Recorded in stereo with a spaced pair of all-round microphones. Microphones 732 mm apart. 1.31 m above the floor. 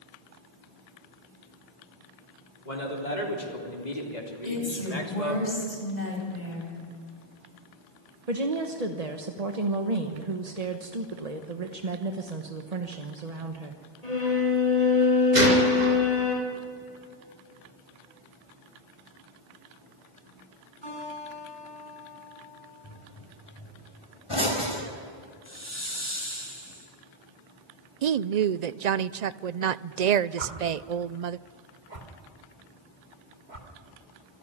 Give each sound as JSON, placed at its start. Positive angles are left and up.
{"t": 2.6, "sound": "a man speaking", "side_deg": 80, "distance_m": 4.0}
{"t": 4.5, "sound": "a woman speaking", "side_deg": 75, "distance_m": 9.5}
{"t": 8.3, "sound": "a woman speaking", "side_deg": -60, "distance_m": 1.3}
{"t": 14.0, "sound": "a violin", "side_deg": 60, "distance_m": 4.5}
{"t": 15.3, "sound": "a gunshot", "side_deg": -75, "distance_m": 4.0}
{"t": 20.8, "sound": "a guitar", "side_deg": -85, "distance_m": 9.5}
{"t": 22.8, "sound": "a pop", "side_deg": 35, "distance_m": 5.0}
{"t": 25.4, "sound": "a hiss", "side_deg": 15, "distance_m": 5.0}
{"t": 28.0, "sound": "a woman speaking", "side_deg": -65, "distance_m": 0.6}
{"t": 30.4, "sound": "a whoosh", "side_deg": -85, "distance_m": 2.5}